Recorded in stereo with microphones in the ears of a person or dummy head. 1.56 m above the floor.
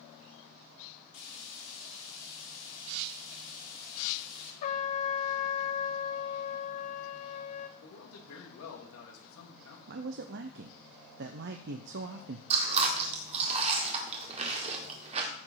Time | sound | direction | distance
1.1 | frying | 50° left (ahead or behind) | 3 m
4.6 | a trumpet | 45° left (ahead or behind) | 0.7 m
7.8 | a man speaking | 80° left | 2.5 m
9.9 | a man speaking | 60° right (ahead or behind) | 0.7 m
12.5 | chewing | 35° right (ahead or behind) | 1.9 m